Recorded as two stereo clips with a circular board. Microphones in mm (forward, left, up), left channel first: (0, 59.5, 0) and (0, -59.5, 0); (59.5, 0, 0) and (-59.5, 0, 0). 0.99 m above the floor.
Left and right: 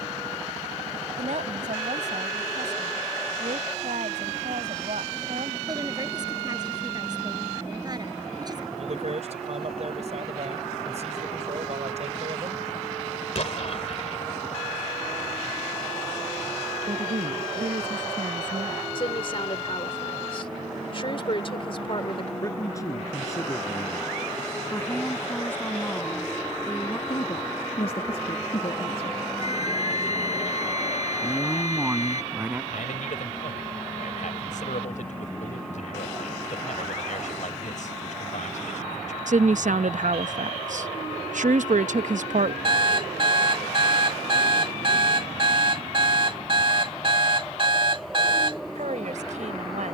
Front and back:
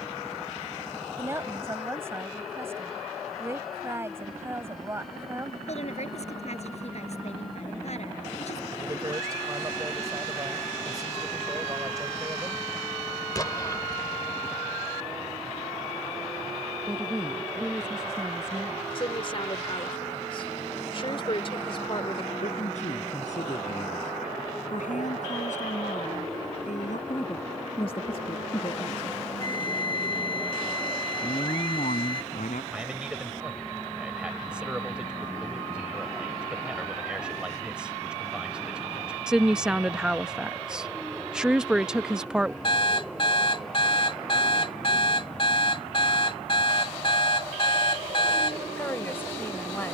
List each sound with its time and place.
1.2 s a woman speaking: 110° right
5.7 s a woman speaking: 30° right
8.7 s a man speaking: 120° right
13.3 s an explosion: 60° left
16.9 s a woman speaking: 95° right
18.9 s a woman speaking: 45° left
22.4 s a man speaking: 25° left
24.7 s a woman speaking: 15° left
27.1 s a woman speaking: 45° left
29.4 s a flute: 55° left
31.2 s a man speaking: 15° right
32.7 s a man speaking: 100° left
39.3 s a woman speaking: 95° right
42.6 s an alarm clock: 45° right
48.8 s a woman speaking: 75° right